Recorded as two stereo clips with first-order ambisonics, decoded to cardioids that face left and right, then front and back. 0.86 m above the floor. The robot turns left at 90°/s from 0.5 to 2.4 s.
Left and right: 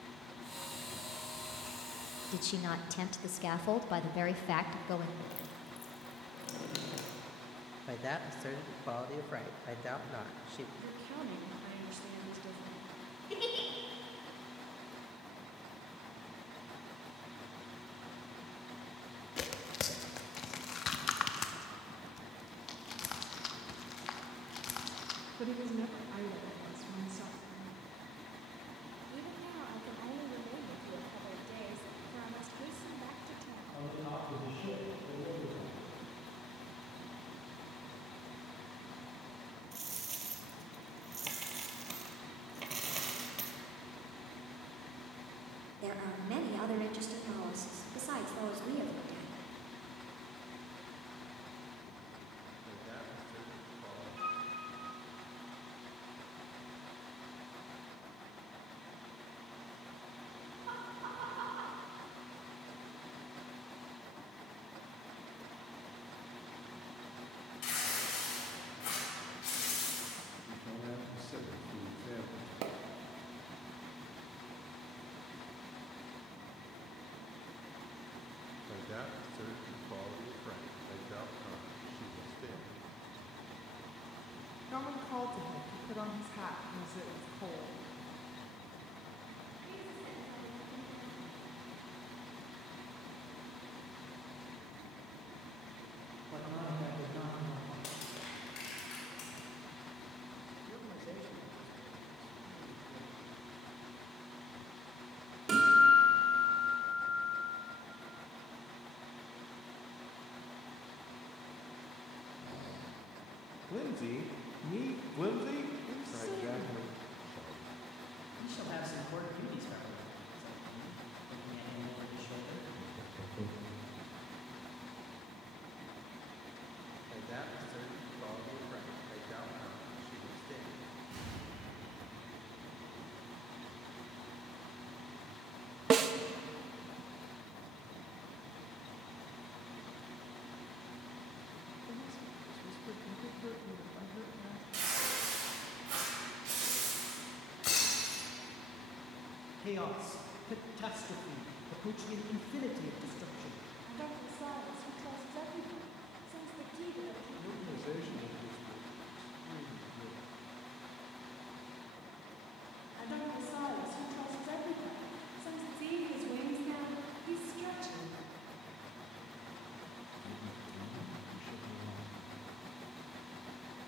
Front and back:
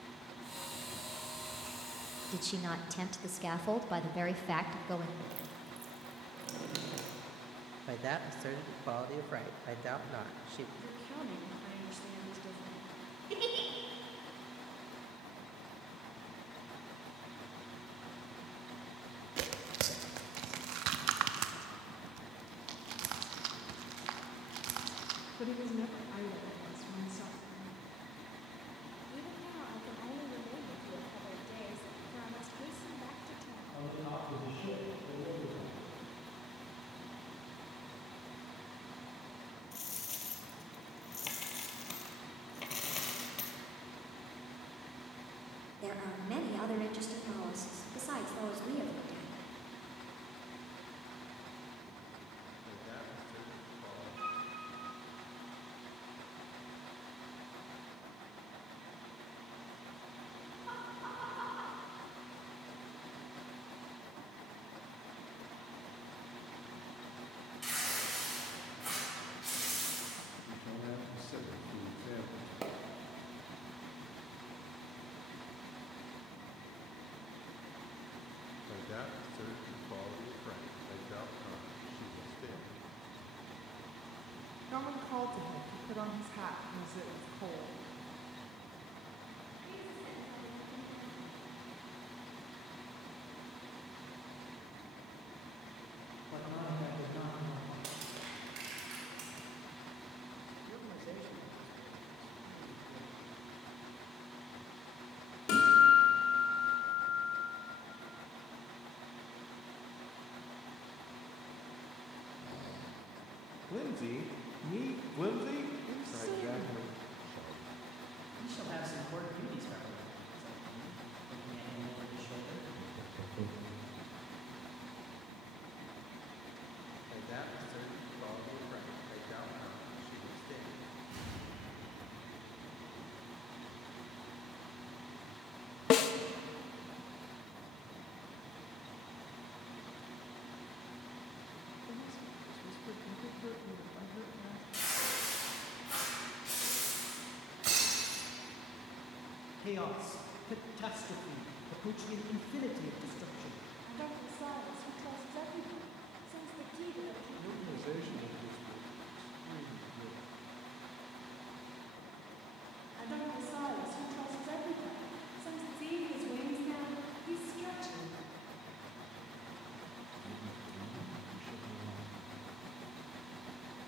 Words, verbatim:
Did she not tempt the scaffold by the very fact of going? By that asserted equality of right, I doubt not. She... You're counting, I understand, is different. But it was never idle, it was oneself. Even now, I can only remain with you a couple of days, for I must hasten back to town. On the top of the ship, there are many other interesting policies, besides those we have looked at. That certain quality of friend, I doubt not she will stand. Norman called to him to put on his hat as it was cold. But Monica did not know. The organization. Flimsy? Me? Flimsy? Exactly. You shall have some important duties, Harry. Looking at him over his shoulder. By that certain quality of right, I doubt not she will stand. Chaos, catastrophe, approaching an infinity of destruction. Doctor Silas, who trusts everything, since the key to the organization of this book is really good. And Doctor Silas, who trusts everything, since seeing his wings now, he's stretching.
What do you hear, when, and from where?
2.3 s a woman speaking: 100° left, 0.5 m; by 5.1 s 90° left, 0.5 m
5.2 s dripping: 130° left, 1.0 m
7.9 s a man speaking: 165° left, 0.6 m
10.8 s a woman speaking: 105° right, 1.1 m
13.3 s a giggle: 165° left, 1.2 m
19.4 s tearing paper: 150° left, 0.6 m
25.4 s a woman speaking: 45° right, 0.8 m
29.1 s a woman speaking: 65° right, 1.0 m
33.7 s a man speaking: 35° left, 5 m
39.7 s a dropped coin: 40° right, 0.9 m
45.8 s a woman speaking: 115° right, 1.6 m
52.7 s a man speaking: 15° right, 0.9 m
54.2 s a flute: 145° right, 3 m
60.7 s laughter: 95° right, 1.4 m
67.6 s tearing paper: 85° left, 4.5 m
70.5 s a man speaking: 10° left, 1.3 m
72.6 s a pop: 105° right, 0.8 m
78.7 s a man speaking: 25° right, 0.6 m
84.7 s a woman speaking: 160° left, 0.6 m
89.7 s a woman speaking: 120° right, 3.5 m
96.3 s a man speaking: 25° right, 1.6 m
97.8 s crushing: 140° left, 3 m
100.7 s a man speaking: 165° right, 1.3 m
105.5 s a guitar: 25° right, 2.5 m
112.4 s a squeak: 25° left, 5 m
113.7 s a man speaking: 50° left, 0.8 m
115.9 s a man speaking: 165° left, 0.7 m
118.4 s a man speaking: 105° left, 1.4 m
122.8 s laughter: 175° right, 0.8 m
127.1 s a man speaking: 5° right, 1.3 m
131.1 s an explosion: 130° right, 5 m
135.9 s a snare drum: 35° right, 0.6 m
141.9 s a woman speaking: 40° left, 0.9 m
144.7 s tearing paper: 70° right, 5 m
147.6 s breaking glass: 140° left, 2 m
149.6 s a man speaking: 40° left, 1.0 m
153.8 s a woman speaking: 150° right, 1.8 m
157.4 s a man speaking: 145° left, 0.9 m
163.0 s a woman speaking: 115° left, 2 m
165.8 s a woman speaking: 80° right, 1.9 m
170.2 s a man speaking: 105° left, 1.0 m